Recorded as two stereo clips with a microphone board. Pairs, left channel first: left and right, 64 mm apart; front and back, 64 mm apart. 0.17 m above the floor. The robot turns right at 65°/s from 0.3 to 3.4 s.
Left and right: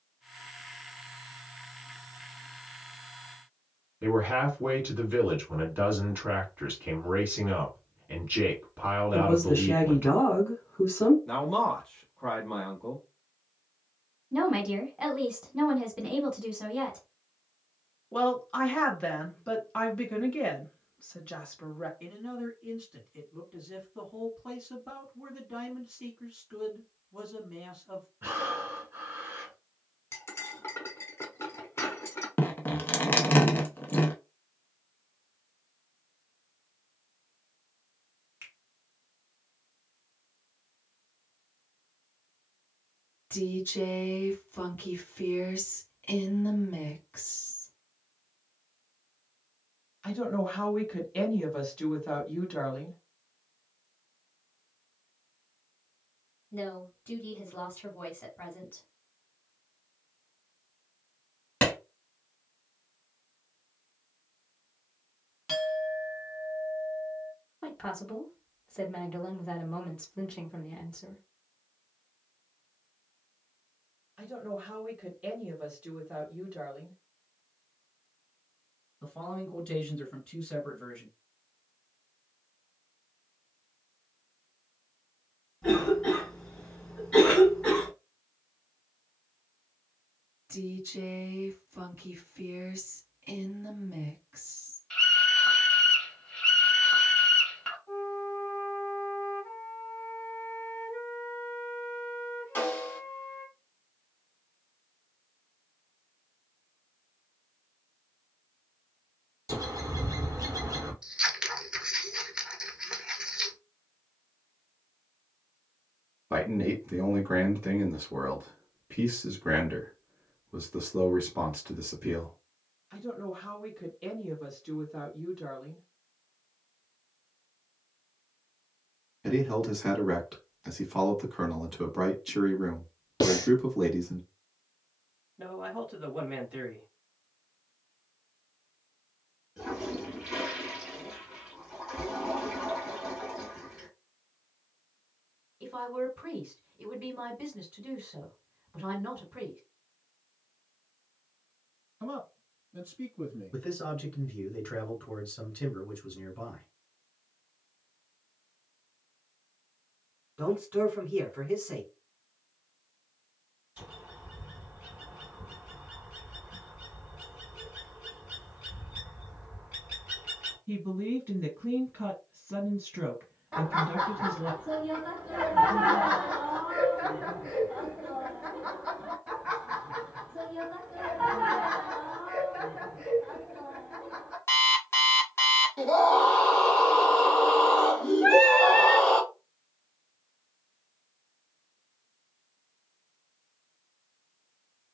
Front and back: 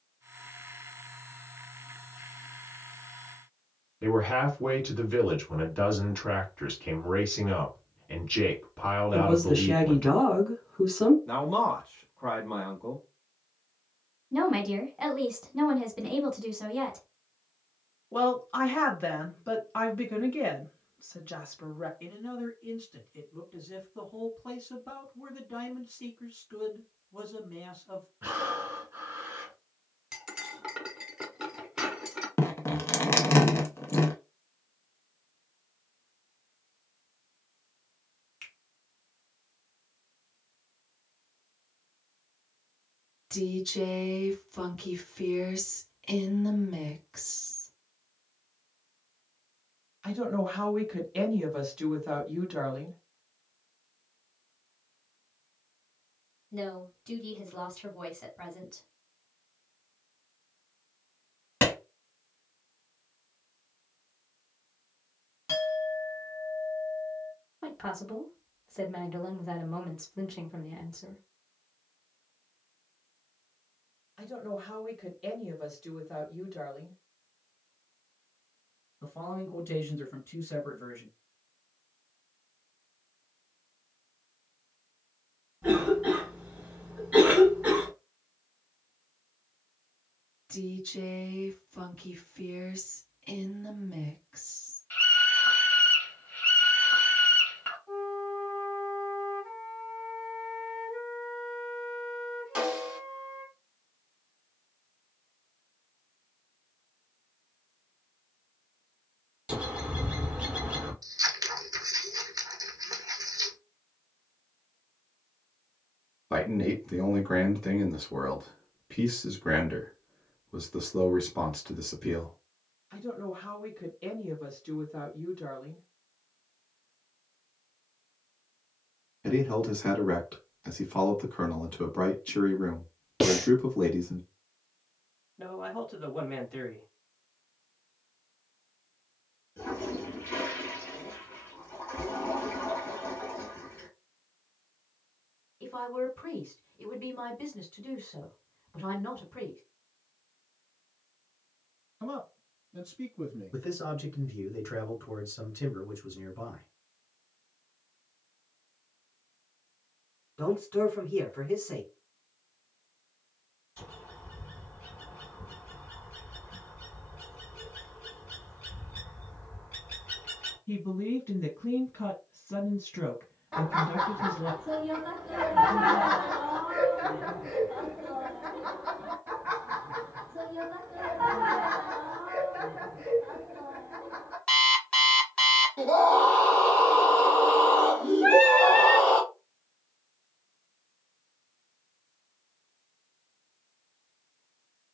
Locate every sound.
4.0 s a man speaking: 55° right, 2.0 m
9.1 s a woman speaking: 80° left, 1.3 m
11.3 s a man speaking: 35° left, 1.0 m
14.3 s a woman speaking: 120° right, 1.0 m
18.1 s a woman speaking: 35° left, 1.2 m
22.0 s a man speaking: 40° right, 1.6 m
28.2 s breathing: 130° right, 0.9 m
30.1 s cutlery clinking: 105° left, 1.0 m
32.4 s dripping: 40° left, 0.5 m
38.4 s a finger snap: 80° right, 1.2 m
43.3 s a woman speaking: 75° left, 1.2 m
50.0 s a woman speaking: 125° left, 1.0 m
56.5 s a woman speaking: 70° left, 1.4 m
61.6 s a clap: 40° left, 1.3 m
65.5 s a clink: straight ahead, 1.1 m
67.6 s a woman speaking: 55° left, 1.5 m
74.2 s a woman speaking: 90° right, 1.5 m
79.0 s a man speaking: 25° left, 2.0 m
85.6 s a cough: 140° left, 1.6 m
90.5 s a woman speaking: 55° right, 1.7 m
94.9 s a scream: 25° left, 1.2 m
97.9 s a flute: 70° left, 1.4 m
102.5 s a snare drum: 120° left, 1.0 m
109.5 s a bird: 110° right, 0.8 m
111.0 s scissors: 165° right, 0.5 m
116.3 s a man speaking: 65° right, 1.3 m
122.9 s a woman speaking: 10° right, 1.4 m
129.2 s a man speaking: 15° right, 1.1 m
133.2 s breathing: 90° left, 0.6 m
135.4 s a man speaking: 55° right, 1.5 m
139.6 s a toilet flushing: 20° right, 2.0 m
145.6 s a woman speaking: 45° right, 1.9 m
152.0 s a man speaking: 110° right, 1.6 m
153.5 s a man speaking: 30° left, 1.6 m
160.4 s a man speaking: 50° right, 1.8 m
163.8 s a bird: 40° right, 1.9 m
170.7 s a woman speaking: 45° right, 1.9 m
173.5 s laughter: 115° right, 1.1 m
179.3 s laughter: 140° right, 1.3 m
184.5 s an alarm clock: 65° left, 1.2 m
185.8 s a scream: 20° left, 1.7 m
188.2 s singing: 50° left, 0.6 m